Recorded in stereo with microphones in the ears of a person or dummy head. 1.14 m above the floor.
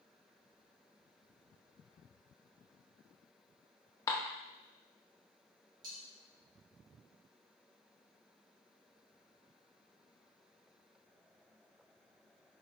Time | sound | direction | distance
4.1 | dishes clattering | 15° left (ahead or behind) | 0.6 m
5.8 | cutlery clinking | 45° right (ahead or behind) | 1.1 m